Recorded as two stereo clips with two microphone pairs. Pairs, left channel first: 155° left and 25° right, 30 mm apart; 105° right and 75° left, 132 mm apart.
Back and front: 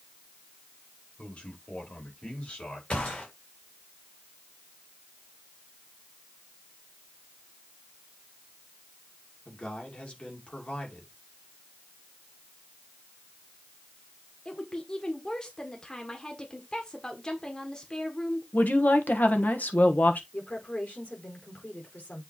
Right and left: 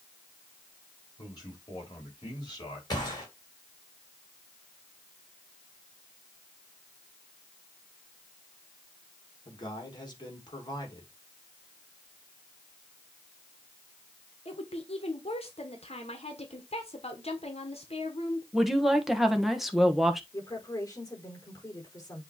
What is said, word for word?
Those who fought on the king's side a guide has been provided. It would be even worse than the time I had to confess about jumping on the spare room. Would you like to have a nice, well-washed... Your preparations have been completed for some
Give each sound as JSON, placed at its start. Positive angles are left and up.
{"t": 1.2, "sound": "a man speaking", "azimuth_deg": -160, "distance_m": 4.5}
{"t": 2.9, "sound": "a gunshot", "azimuth_deg": -160, "distance_m": 3.5}
{"t": 9.4, "sound": "a man speaking", "azimuth_deg": -160, "distance_m": 2.5}
{"t": 14.4, "sound": "a woman speaking", "azimuth_deg": -140, "distance_m": 1.4}
{"t": 18.5, "sound": "a woman speaking", "azimuth_deg": 165, "distance_m": 1.2}
{"t": 20.3, "sound": "a woman speaking", "azimuth_deg": -165, "distance_m": 5.0}